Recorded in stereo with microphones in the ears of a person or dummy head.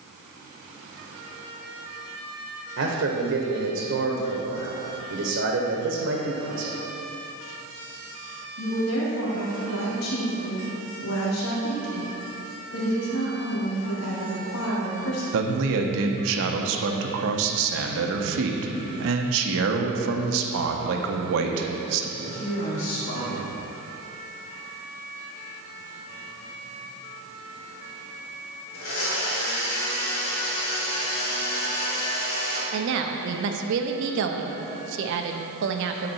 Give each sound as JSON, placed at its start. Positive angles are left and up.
{"t": 2.8, "sound": "a man speaking", "side_deg": -65, "distance_m": 1.2}
{"t": 8.6, "sound": "a woman speaking", "side_deg": 85, "distance_m": 2.5}
{"t": 15.3, "sound": "a man speaking", "side_deg": -75, "distance_m": 0.9}
{"t": 22.2, "sound": "a man speaking", "side_deg": 45, "distance_m": 2.5}
{"t": 28.7, "sound": "a blender", "side_deg": 80, "distance_m": 3.0}
{"t": 32.7, "sound": "a woman speaking", "side_deg": -65, "distance_m": 0.7}